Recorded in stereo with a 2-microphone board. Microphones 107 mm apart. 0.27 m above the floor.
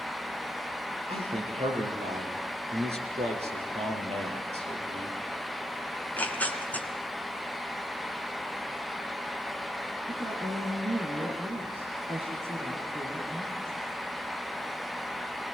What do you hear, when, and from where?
1.1 s a man speaking: 80° right, 6 m
5.9 s tearing paper: 15° left (ahead or behind), 3 m
10.1 s a woman speaking: 65° right (ahead or behind), 5.5 m